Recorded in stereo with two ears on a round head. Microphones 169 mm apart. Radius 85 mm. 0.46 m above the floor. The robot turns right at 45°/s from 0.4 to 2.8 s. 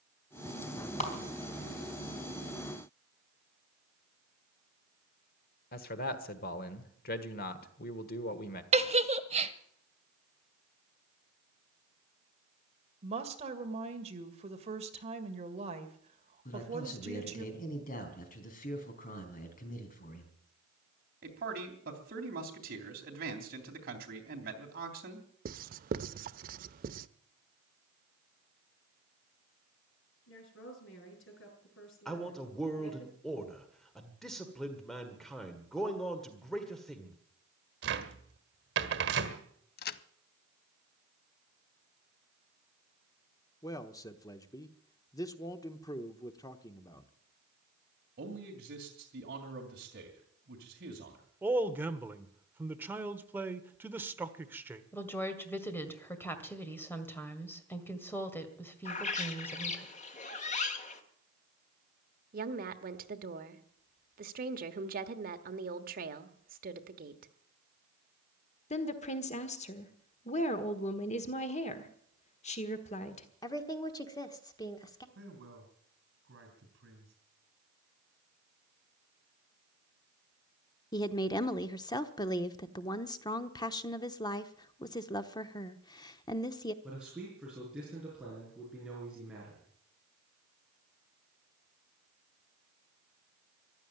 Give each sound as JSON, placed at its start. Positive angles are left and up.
{"t": 1.0, "sound": "a clap", "side_deg": 40, "distance_m": 3.5}
{"t": 5.7, "sound": "a man speaking", "side_deg": 50, "distance_m": 1.5}
{"t": 8.7, "sound": "a giggle", "side_deg": -35, "distance_m": 0.7}
{"t": 13.0, "sound": "a woman speaking", "side_deg": -35, "distance_m": 1.9}
{"t": 16.4, "sound": "a man speaking", "side_deg": 45, "distance_m": 3.5}
{"t": 21.2, "sound": "a man speaking", "side_deg": -50, "distance_m": 3.5}
{"t": 25.4, "sound": "writing", "side_deg": -45, "distance_m": 0.5}
{"t": 30.3, "sound": "a woman speaking", "side_deg": 70, "distance_m": 6.0}
{"t": 32.0, "sound": "a man speaking", "side_deg": 0, "distance_m": 1.6}
{"t": 37.8, "sound": "a cupboard door", "side_deg": -60, "distance_m": 1.6}
{"t": 39.8, "sound": "a crack", "side_deg": 50, "distance_m": 0.5}
{"t": 43.6, "sound": "a man speaking", "side_deg": 20, "distance_m": 0.9}
{"t": 48.2, "sound": "a man speaking", "side_deg": -55, "distance_m": 2.5}
{"t": 51.4, "sound": "a man speaking", "side_deg": -10, "distance_m": 1.2}
{"t": 54.9, "sound": "a woman speaking", "side_deg": 10, "distance_m": 1.9}
{"t": 58.9, "sound": "a bird", "side_deg": 35, "distance_m": 1.3}
{"t": 62.3, "sound": "a woman speaking", "side_deg": -50, "distance_m": 1.3}
{"t": 68.7, "sound": "a woman speaking", "side_deg": 35, "distance_m": 1.4}
{"t": 73.4, "sound": "a woman speaking", "side_deg": 20, "distance_m": 1.3}
{"t": 75.2, "sound": "a man speaking", "side_deg": -60, "distance_m": 6.0}
{"t": 80.9, "sound": "a woman speaking", "side_deg": 20, "distance_m": 0.7}
{"t": 86.8, "sound": "a man speaking", "side_deg": -5, "distance_m": 5.0}